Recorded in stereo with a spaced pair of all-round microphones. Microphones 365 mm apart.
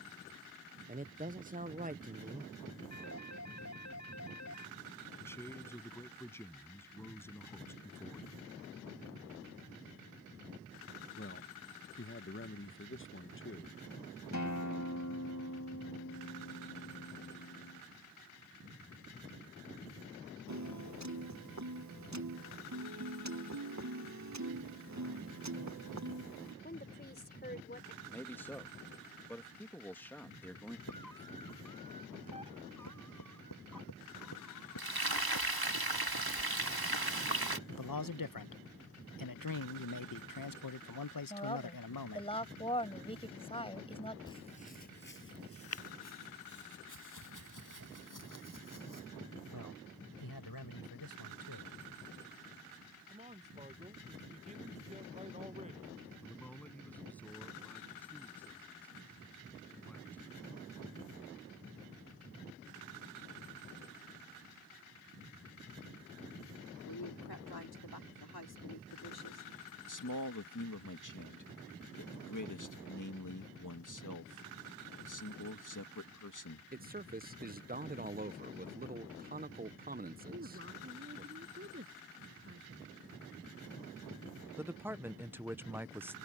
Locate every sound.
0.9 s a man speaking: 20° right (ahead or behind)
2.9 s a phone ringing: 45° left (ahead or behind)
5.2 s a man speaking: 5° left (ahead or behind)
11.2 s a man speaking: 35° left (ahead or behind)
14.3 s a guitar: 50° left (ahead or behind)
20.5 s a piano: 50° right (ahead or behind)
26.6 s a woman speaking: 25° left (ahead or behind)
28.1 s a man speaking: 5° left (ahead or behind)
30.9 s a scream: 65° left (ahead or behind)
34.8 s frying: 75° right (ahead or behind)
37.7 s a man speaking: 65° left (ahead or behind)
41.3 s a woman speaking: 15° left (ahead or behind)
44.3 s footsteps: 10° left (ahead or behind); by 49.1 s 60° left (ahead or behind)
49.5 s a man speaking: 75° left (ahead or behind)
53.1 s a man speaking: 20° right (ahead or behind)
56.2 s a man speaking: 5° left (ahead or behind)
66.8 s a woman speaking: 85° left
69.9 s a man speaking: 55° left (ahead or behind)
76.7 s a man speaking: 25° right (ahead or behind)
80.3 s a woman speaking: 35° right (ahead or behind)
84.6 s a man speaking: 5° right (ahead or behind)